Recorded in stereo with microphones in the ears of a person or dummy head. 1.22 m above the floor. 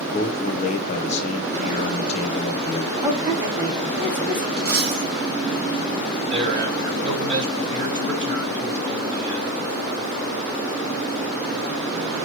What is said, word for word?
both relate by the same pair on the table up here. Okay. Thereafter, Gomez prepared to return.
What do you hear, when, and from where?
0.1 s a man speaking: 35° left (ahead or behind), 0.7 m
3.0 s a woman speaking: 20° right (ahead or behind), 1.0 m
4.6 s a dropped coin: 50° right (ahead or behind), 1.4 m
6.2 s a man speaking: 30° right (ahead or behind), 4 m